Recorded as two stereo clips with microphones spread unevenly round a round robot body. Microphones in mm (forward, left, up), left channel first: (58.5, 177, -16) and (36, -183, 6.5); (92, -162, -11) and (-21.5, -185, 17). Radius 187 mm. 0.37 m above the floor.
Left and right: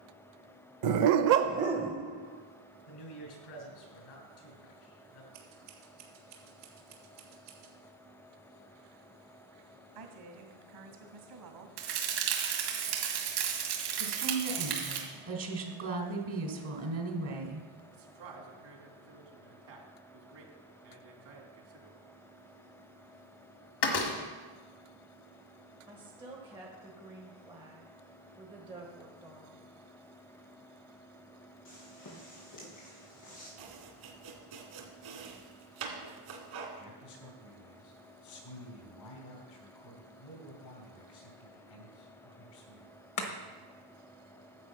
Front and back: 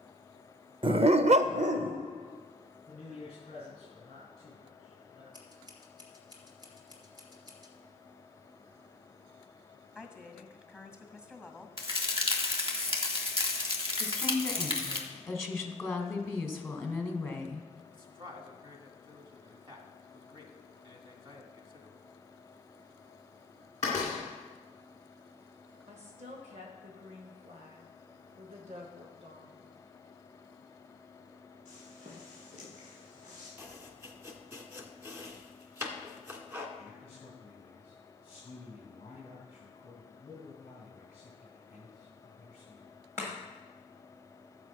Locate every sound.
0.8 s a dog barking: 110° right, 0.6 m; by 2.0 s straight behind, 0.6 m
2.9 s a man speaking: 75° left, 3 m
5.3 s scissors: 120° right, 3.5 m
9.9 s a woman speaking: 80° right, 2.5 m
11.8 s a crack: 125° right, 2 m
14.0 s a woman speaking: 60° right, 1.9 m
17.9 s a man speaking: 120° right, 2.5 m
23.8 s a door slam: 85° left, 1.6 m
25.9 s a woman speaking: 170° right, 1.3 m
31.6 s footsteps: 130° left, 3.5 m; by 33.5 s 135° left, 4.5 m
33.6 s chopping: 100° right, 2 m
36.8 s a man speaking: 80° left, 3.5 m
43.2 s chopping: 110° left, 1.3 m